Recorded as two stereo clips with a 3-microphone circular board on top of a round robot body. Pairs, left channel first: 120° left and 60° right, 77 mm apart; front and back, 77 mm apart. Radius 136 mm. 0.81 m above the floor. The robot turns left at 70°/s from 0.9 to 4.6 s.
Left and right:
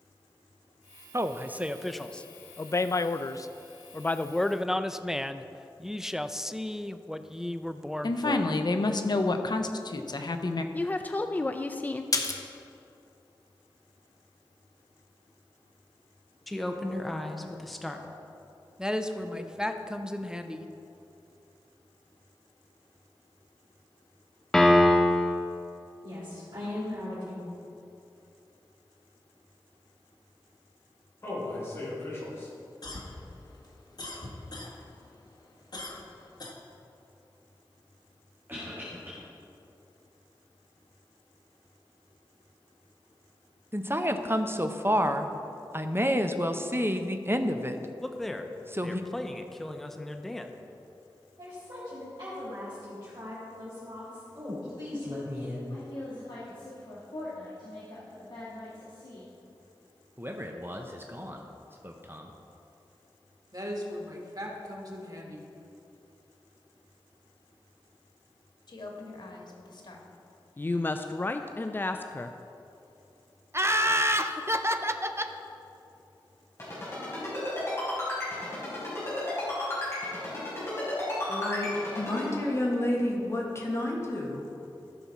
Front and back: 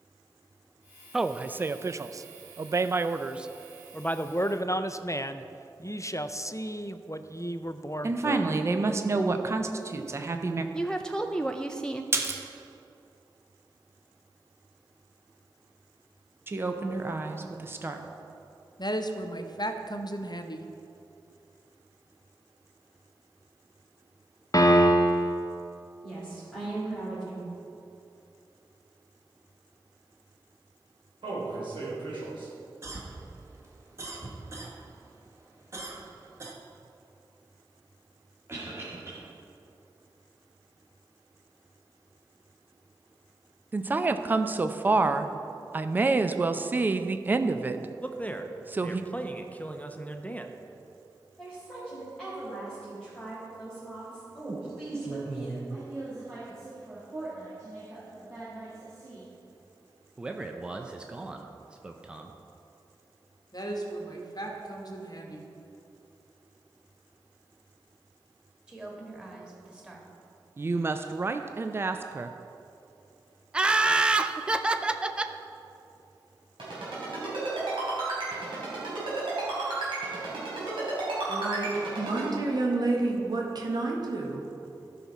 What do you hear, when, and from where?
1.1 s a man speaking: 95° right, 0.5 m; by 8.5 s 20° left, 0.5 m
8.0 s a woman speaking: 130° left, 0.8 m
10.7 s a woman speaking: 70° left, 0.5 m
12.1 s a splash: 130° left, 1.0 m
16.5 s a woman speaking: 150° right, 1.0 m
18.8 s a woman speaking: 20° left, 0.7 m
24.5 s a piano: 35° left, 0.8 m
26.0 s a woman speaking: 95° right, 3 m
31.2 s a man speaking: straight behind, 3.5 m
32.8 s a cough: 130° left, 1.9 m
38.5 s a cough: 125° right, 2 m
43.7 s a woman speaking: 120° right, 0.6 m
48.0 s a man speaking: 35° left, 0.9 m
51.4 s a woman speaking: 90° right, 3.5 m
54.4 s a woman speaking: 115° right, 3.5 m
55.7 s a woman speaking: 130° left, 2.5 m
60.2 s a man speaking: 110° right, 0.8 m
63.5 s a woman speaking: 30° right, 1.7 m
68.7 s a woman speaking: 100° left, 1.7 m
70.6 s a woman speaking: 155° left, 0.5 m
73.5 s laughter: 105° right, 0.7 m
76.6 s a ringtone: straight behind, 3.5 m
81.3 s a woman speaking: 170° left, 1.6 m